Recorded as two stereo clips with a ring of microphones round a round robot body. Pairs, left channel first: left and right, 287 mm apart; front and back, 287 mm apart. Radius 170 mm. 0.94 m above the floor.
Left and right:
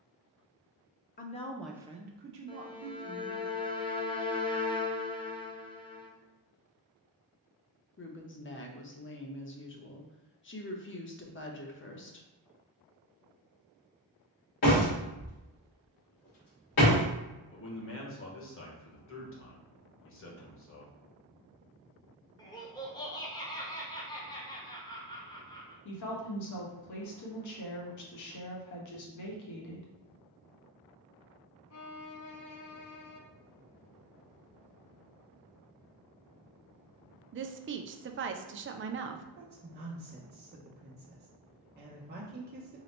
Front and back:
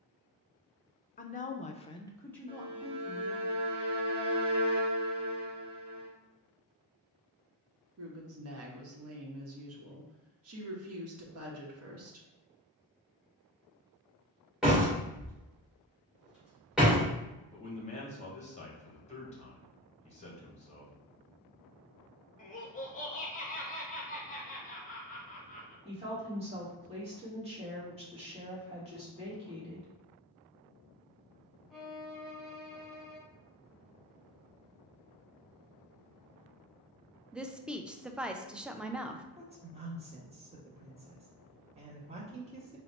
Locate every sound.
1.2 s a woman speaking: 50° left, 0.6 m; by 3.5 s 95° right, 1.1 m
2.5 s a violin: 140° left, 0.7 m
8.0 s a woman speaking: 140° left, 0.9 m
14.6 s a door slam: 90° left, 1.9 m
17.5 s a man speaking: 60° left, 1.2 m
22.4 s laughter: 30° left, 0.8 m
25.9 s a woman speaking: 110° left, 1.2 m
31.7 s a violin: 90° left, 0.6 m
37.3 s a woman speaking: 95° right, 0.5 m
39.4 s a woman speaking: 125° right, 0.8 m